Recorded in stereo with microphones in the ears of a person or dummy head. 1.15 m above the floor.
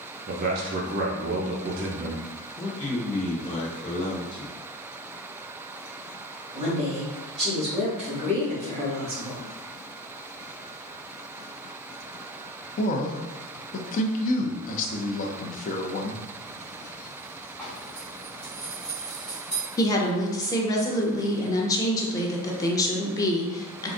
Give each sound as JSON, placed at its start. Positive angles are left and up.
{"t": 0.3, "sound": "a man speaking", "side_deg": -50, "distance_m": 0.6}
{"t": 2.6, "sound": "a man speaking", "side_deg": 25, "distance_m": 0.7}
{"t": 6.5, "sound": "a woman speaking", "side_deg": -30, "distance_m": 1.8}
{"t": 12.8, "sound": "a man speaking", "side_deg": 45, "distance_m": 0.5}
{"t": 17.6, "sound": "a zipper", "side_deg": 5, "distance_m": 1.4}
{"t": 19.8, "sound": "a woman speaking", "side_deg": 20, "distance_m": 0.7}